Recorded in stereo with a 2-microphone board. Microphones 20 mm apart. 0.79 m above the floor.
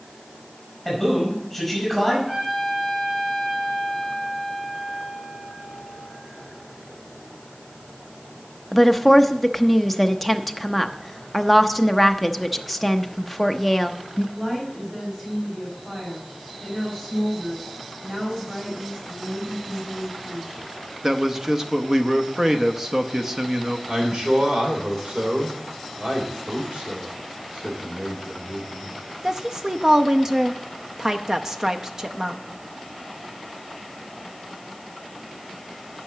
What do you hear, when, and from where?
0.8 s a man speaking: centre (ahead or behind), 5 m
2.3 s a trumpet: 30° right (ahead or behind), 5.5 m
8.7 s a woman speaking: 5° right (ahead or behind), 0.6 m
14.3 s a woman speaking: 25° right (ahead or behind), 5 m
21.0 s a man speaking: 25° right (ahead or behind), 0.8 m
23.9 s a man speaking: 75° right (ahead or behind), 3 m
29.2 s a woman speaking: 35° right (ahead or behind), 0.7 m